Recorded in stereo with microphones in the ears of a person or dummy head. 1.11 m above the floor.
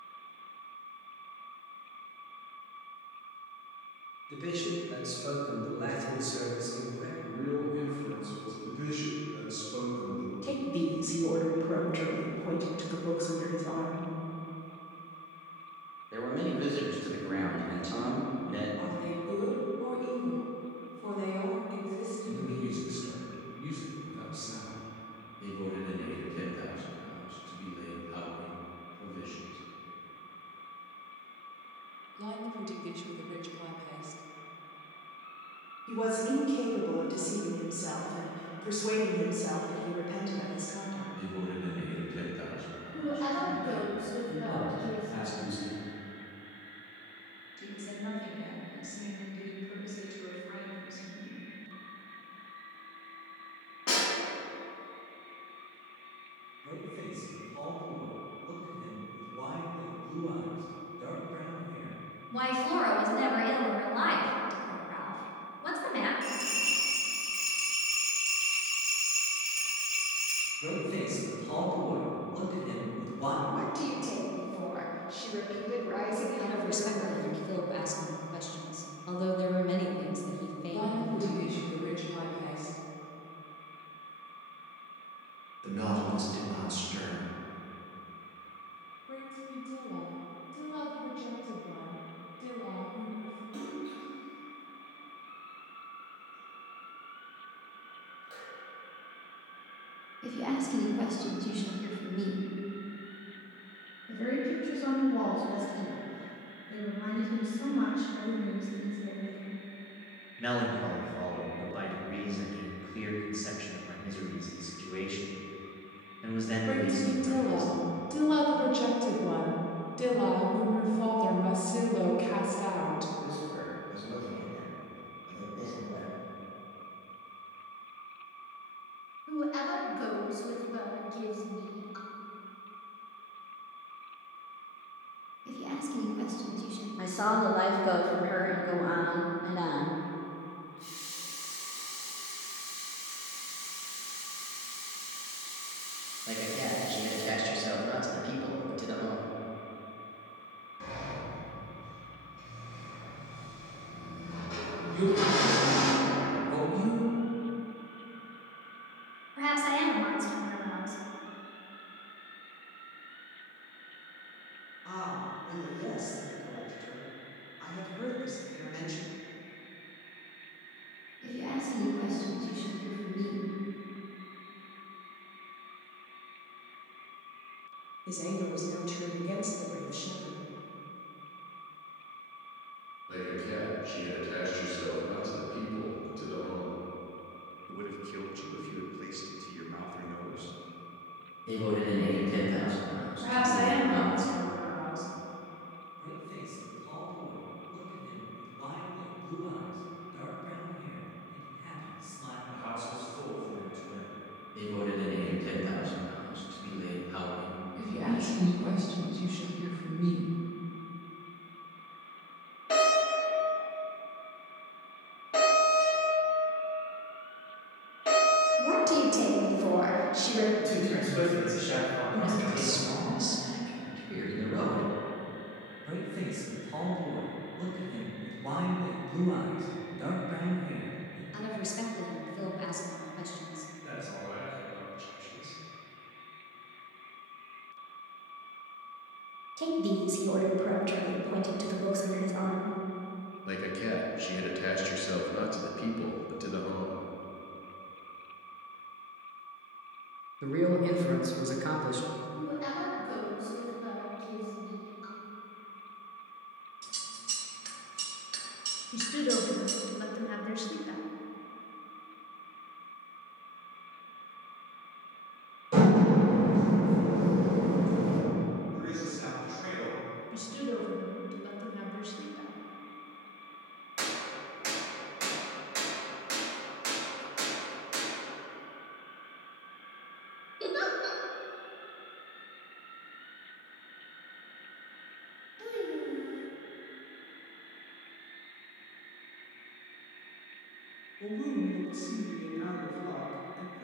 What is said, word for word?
The bishop had spoken the Latin service in Britain. Real influence was the bishop had spoken the... Take these, he ordered peremptorily, pointing to the books under his arm. There were many visitors to the ground, and Tom, Ned... Are they good or evil? For they all existed. When the music started, music without sound, they voted an aid of ten thousand pounds to be laid housing provisions. Line the printing dish with a rich pie paste. He was incapable of deceiving himself and persuading himself that he repented of his conduct. They voted an aid of ten thousand pounds. Whoever goes with God asked Lucy. Dean said nothing yet, and Sam did it purposely to refrain from speaking. Bright-faced, tall Flora looked at him with wide, blue eyes, dark brown hair. Why, Flora was never ill in her life, declared Ralph. What's the matter? Bright-faced, tall Flora looked at him with wide... What do you take me for? She repeated, rising out of respect for him, Philip asked him questions, although there were many things that he failed to issue the rich podcast. The Nautilus did not stir. Bring to me Dilla, Dilla the rejected one, Dilla who... If you ask any questions, you shall hear from me. The very pictures on the walls rested him. They reminded him so much of the moves that he's been making. Melancholy followed, but by degrees I gained a clear conception of my miseries in the situation, and was then released from Dilla, Dilla the rejected one, Dilla whom her father Masilo cast out. Whisper, there's nothing in there. I think this is better. Whoever goes with whoever gives me. If you ask any questions, you should. I saw the life go from her and go on and on. Like a cat, she had attached herself not to the people, but to the home. You? Won't you? Perhaps I am a monster, Merlot. Ah, well, yes, the collector. I have heard this affair mentioned. If you ask any questions, you shall hear from me. His anger was now turned against the brave shepherd. Like a cat, she had attached herself not to the people, but to the home. It would have killed you if you had placed it to your mouth or nose. They voted in eight of ten thousand pounds. Perhaps I am not Mister Burroughs. White face of the tall boy looked at him with wide, blue eyes, dark brown hair, and happy, smiling. The house was full for him to win. They voted in eight of ten thousand pounds to be laid out. If you ask any questions, you shall hear from me. What do you take me for? She wrote two turns swiftly as a shadow. Must be a small sack here in the road. Bright face of the tall boy looked at him with wide, blue eyes, dark brown hair. Out of respect for him, Philip asked him questions. That's all right. Take these, he ordered peremptorily, pointing to the books under his arm. Like a cat, she had attached herself not to the people, but to the home. The real inference was accomplished. Whoever goes with whoever gives me. He stood over them to let them have their sleep back. A room looked seedy and out of luck, and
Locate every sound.
4.3 s a man speaking: 10° left (ahead or behind), 1.3 m; by 7.1 s 85° right, 1.5 m
7.2 s a man speaking: 60° right (ahead or behind), 1.0 m
8.6 s a man speaking: 55° right (ahead or behind), 1.7 m
10.4 s a woman speaking: 15° left (ahead or behind), 0.7 m
16.1 s a man speaking: 10° right (ahead or behind), 0.7 m
18.8 s a woman speaking: 65° left (ahead or behind), 1.1 m
22.2 s a man speaking: 35° right (ahead or behind), 2.0 m
25.4 s a man speaking: 45° left (ahead or behind), 1.0 m
32.1 s a woman speaking: 35° right (ahead or behind), 0.6 m
35.9 s a woman speaking: 25° left (ahead or behind), 0.9 m
41.2 s a man speaking: 5° left (ahead or behind), 0.9 m
42.9 s a woman speaking: 30° left (ahead or behind), 0.6 m
44.3 s a man speaking: 75° left (ahead or behind), 1.8 m
47.6 s a woman speaking: 60° left (ahead or behind), 1.6 m
53.9 s a snare drum: 75° left (ahead or behind), 1.6 m
56.6 s a man speaking: 70° right (ahead or behind), 1.9 m
62.3 s a woman speaking: 65° left (ahead or behind), 0.9 m
66.2 s a bell: centre (ahead or behind), 0.7 m
70.6 s a man speaking: 40° left (ahead or behind), 1.4 m
73.5 s a woman speaking: 5° right (ahead or behind), 0.7 m
76.4 s a woman speaking: 30° left (ahead or behind), 0.6 m
80.7 s a woman speaking: 60° left (ahead or behind), 1.6 m
85.6 s a man speaking: 55° right (ahead or behind), 1.2 m
89.1 s a woman speaking: 65° left (ahead or behind), 0.6 m
93.5 s a splash: 25° right (ahead or behind), 1.8 m
100.2 s a woman speaking: 5° left (ahead or behind), 0.5 m
104.1 s a woman speaking: 50° left (ahead or behind), 1.0 m
110.4 s a man speaking: 10° left (ahead or behind), 1.0 m
116.7 s a woman speaking: 5° left (ahead or behind), 0.6 m
123.2 s a man speaking: 35° left (ahead or behind), 1.7 m
129.3 s a woman speaking: 85° left, 0.7 m
135.4 s a woman speaking: 35° right (ahead or behind), 0.6 m
137.0 s a woman speaking: 10° left (ahead or behind), 0.5 m
140.8 s a running tap: 40° left (ahead or behind), 1.3 m
146.3 s a man speaking: 30° right (ahead or behind), 1.1 m
150.8 s a sliding door: 60° left (ahead or behind), 1.5 m
154.9 s a woman speaking: 60° right (ahead or behind), 1.1 m
159.4 s a woman speaking: 65° right (ahead or behind), 0.8 m
164.8 s a woman speaking: 25° left (ahead or behind), 1.2 m
171.2 s a woman speaking: 55° left (ahead or behind), 1.9 m
178.1 s a woman speaking: 50° left (ahead or behind), 0.9 m
183.1 s a man speaking: 80° left, 2.0 m
187.7 s a man speaking: 75° right (ahead or behind), 0.6 m
191.5 s a man speaking: 60° left (ahead or behind), 1.6 m
193.2 s a woman speaking: 45° right (ahead or behind), 1.9 m
196.0 s a man speaking: 55° left (ahead or behind), 2.0 m
202.5 s a man speaking: 30° right (ahead or behind), 1.1 m
204.6 s a man speaking: 15° left (ahead or behind), 1.2 m
207.8 s a woman speaking: 25° right (ahead or behind), 0.9 m
212.7 s a doorbell: 25° left (ahead or behind), 1.0 m
218.6 s a woman speaking: 20° right (ahead or behind), 0.8 m
220.6 s a man speaking: 70° left (ahead or behind), 1.8 m
222.1 s a man speaking: 25° right (ahead or behind), 1.1 m
225.8 s a man speaking: 20° right (ahead or behind), 1.0 m
231.3 s a woman speaking: 50° left (ahead or behind), 0.7 m
233.8 s a man speaking: 60° right (ahead or behind), 1.3 m
239.6 s a woman speaking: 65° right (ahead or behind), 0.9 m
243.5 s a man speaking: 65° left (ahead or behind), 0.5 m
250.4 s a man speaking: 65° right (ahead or behind), 0.6 m
252.3 s a woman speaking: 50° left (ahead or behind), 1.3 m
256.8 s scissors: 50° right (ahead or behind), 0.6 m
258.9 s a woman speaking: 60° left (ahead or behind), 0.6 m
265.7 s a door slam: 50° right (ahead or behind), 1.0 m
268.7 s a man speaking: 50° right (ahead or behind), 1.5 m
270.3 s a woman speaking: 35° left (ahead or behind), 0.7 m
274.0 s a gunshot: 60° right (ahead or behind), 0.6 m
280.6 s a giggle: centre (ahead or behind), 0.6 m
285.6 s a child speaking: 20° right (ahead or behind), 1.0 m
291.2 s a woman speaking: 55° left (ahead or behind), 1.0 m